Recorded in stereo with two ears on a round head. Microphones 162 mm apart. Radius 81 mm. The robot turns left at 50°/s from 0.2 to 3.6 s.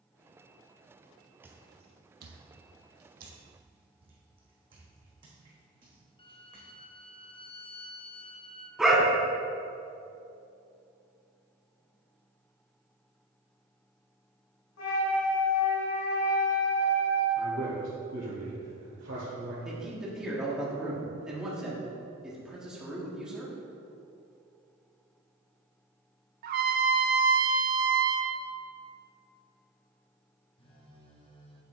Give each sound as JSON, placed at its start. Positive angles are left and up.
{"t": 1.4, "sound": "footsteps", "side_deg": -10, "distance_m": 0.9}
{"t": 6.2, "sound": "a violin", "side_deg": 25, "distance_m": 0.6}
{"t": 8.8, "sound": "a dog barking", "side_deg": 0, "distance_m": 1.2}
{"t": 14.8, "sound": "a flute", "side_deg": 85, "distance_m": 2.5}
{"t": 17.4, "sound": "a man speaking", "side_deg": -70, "distance_m": 2.0}
{"t": 19.6, "sound": "a man speaking", "side_deg": -5, "distance_m": 1.6}
{"t": 26.4, "sound": "a trumpet", "side_deg": -50, "distance_m": 0.6}
{"t": 30.6, "sound": "a phone buzzing", "side_deg": 25, "distance_m": 1.2}